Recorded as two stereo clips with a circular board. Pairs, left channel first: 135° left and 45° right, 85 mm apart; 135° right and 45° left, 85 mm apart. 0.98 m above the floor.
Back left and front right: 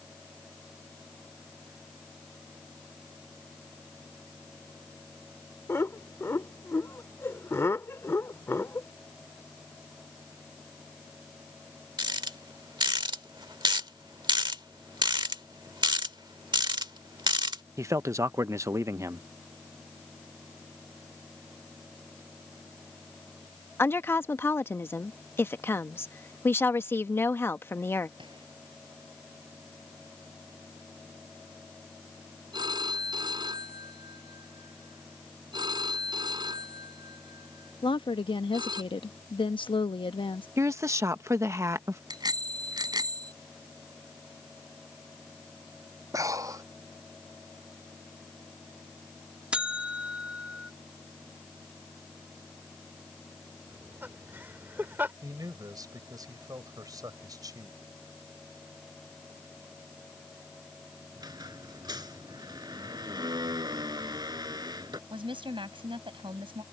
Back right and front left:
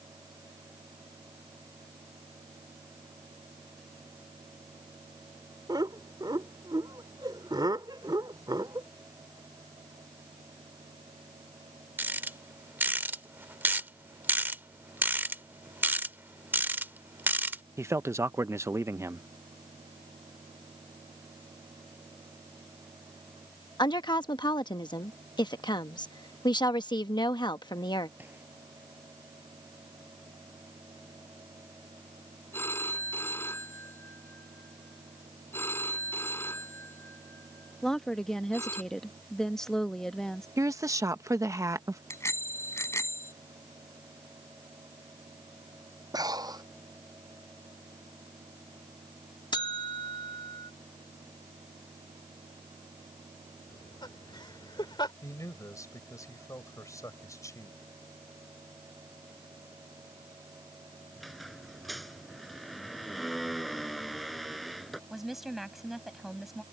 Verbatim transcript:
He felt his awkwardness leaving him. Under cosmopolitanism, if it comes, we shall receive no help from the Earth. Lawford again hesitated, then slowly advanced. Here's the shop for the hat of... He knew this because he felt her suck his cheek. Was Mister Maximuff at home this morning?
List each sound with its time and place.
5.7 s laughter: 75° left
12.0 s a rattle: 20° right
17.8 s a man speaking: straight ahead
23.8 s a woman speaking: 160° right
28.2 s a gunshot: 25° right
32.5 s a phone ringing: 75° right
37.8 s a woman speaking: 140° left
40.6 s a woman speaking: 5° left
42.1 s a bicycle bell: 80° right
46.1 s breathing: 5° left
49.5 s a buzzer: 120° right
53.7 s laughter: 110° right
55.2 s a man speaking: 85° right
61.2 s a squeak: 45° right
65.1 s a woman speaking: 45° right